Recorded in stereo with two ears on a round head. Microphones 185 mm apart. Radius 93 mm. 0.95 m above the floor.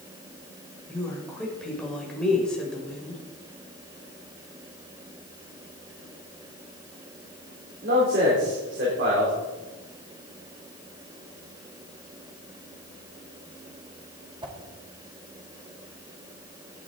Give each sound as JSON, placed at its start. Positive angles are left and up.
{"t": 0.9, "sound": "a woman speaking", "side_deg": 5, "distance_m": 3.5}
{"t": 7.8, "sound": "a man speaking", "side_deg": -50, "distance_m": 3.5}
{"t": 14.4, "sound": "a whoosh", "side_deg": -25, "distance_m": 1.8}